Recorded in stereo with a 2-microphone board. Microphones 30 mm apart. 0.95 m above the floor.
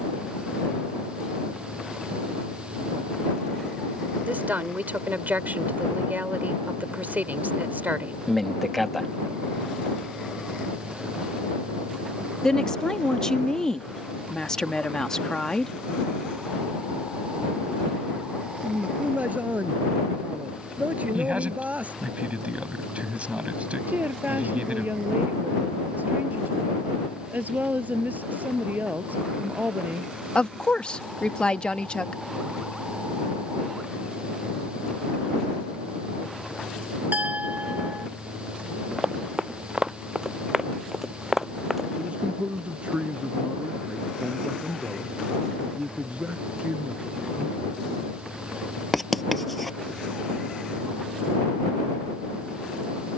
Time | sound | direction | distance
4.3 | a woman speaking | 80° right | ?
8.3 | a man speaking | centre (ahead or behind) | ?
12.4 | a woman speaking | 20° left (ahead or behind) | ?
18.6 | a man speaking | 60° right (ahead or behind) | ?
21.1 | a man speaking | 45° right (ahead or behind) | ?
23.9 | a woman speaking | 80° right | ?
30.4 | a woman speaking | 35° left (ahead or behind) | ?
37.1 | a clink | 70° right (ahead or behind) | ?
39.0 | running footsteps | 35° right (ahead or behind) | ?
42.0 | a man speaking | 45° right (ahead or behind) | ?
48.9 | writing | 5° left (ahead or behind) | ?